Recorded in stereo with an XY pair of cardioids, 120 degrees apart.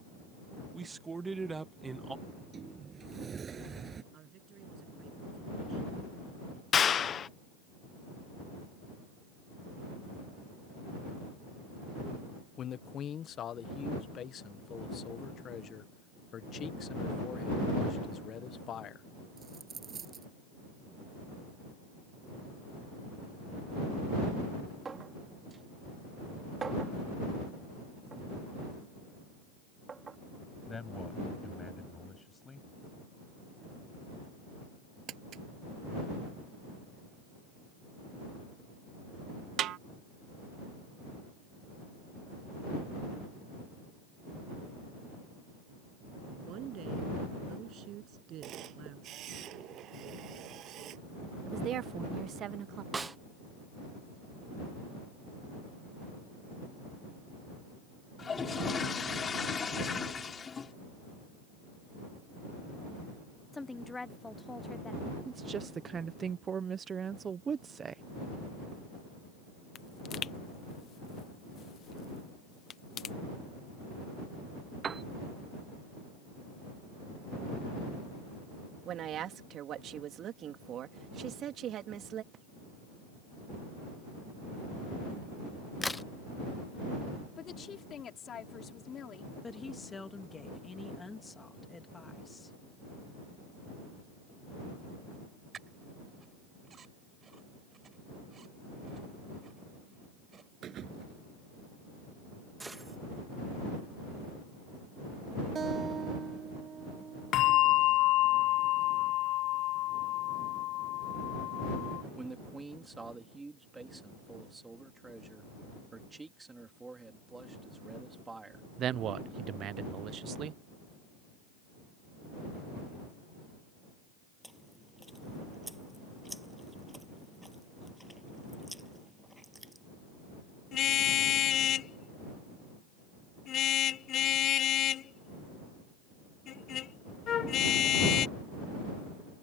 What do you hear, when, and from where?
0.7 s a man speaking: 25° right; by 2.2 s 15° right
2.3 s a sliding door: 35° right
4.1 s a man speaking: 60° right
6.7 s a clap: 45° left
12.6 s a man speaking: 50° left
19.4 s a dropped coin: 40° right
24.9 s a clink: 35° right
30.7 s a man speaking: 20° left
35.1 s crumpling: 60° right
39.6 s a snare drum: 65° right
46.3 s a woman speaking: 70° right
48.4 s a camera shutter: 65° right
51.5 s a woman speaking: 60° right
52.9 s a snare drum: 20° right
58.2 s a toilet flushing: 35° left
63.5 s a woman speaking: 15° left
65.2 s a woman speaking: 40° right
69.8 s a pop: 55° left
74.8 s a piano: 40° right
78.8 s a woman speaking: 60° right
82.3 s footsteps: 50° right
85.8 s a crack: 15° left
87.4 s a woman speaking: 50° left
89.4 s a woman speaking: 20° left
95.5 s a squeak: 45° right
100.6 s a thud: 55° right
102.6 s a gunshot: 15° right
105.5 s a guitar: 40° right
107.3 s a bell: 65° left
112.2 s a man speaking: 20° right
118.8 s a man speaking: 55° right
124.4 s chewing: straight ahead
130.7 s a car horn: 60° left
137.3 s a flute: 50° left